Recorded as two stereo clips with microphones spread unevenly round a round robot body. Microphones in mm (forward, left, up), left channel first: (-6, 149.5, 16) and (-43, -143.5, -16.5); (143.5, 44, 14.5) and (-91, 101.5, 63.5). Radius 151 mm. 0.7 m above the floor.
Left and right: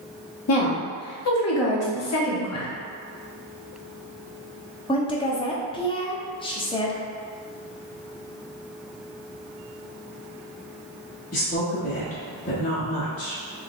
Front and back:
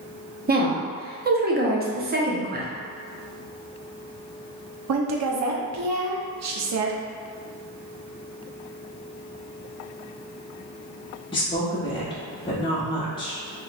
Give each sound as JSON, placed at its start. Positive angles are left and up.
{"t": 0.5, "sound": "a woman speaking", "azimuth_deg": 115, "distance_m": 1.3}
{"t": 4.9, "sound": "a woman speaking", "azimuth_deg": 160, "distance_m": 1.0}
{"t": 11.3, "sound": "a woman speaking", "azimuth_deg": 30, "distance_m": 1.1}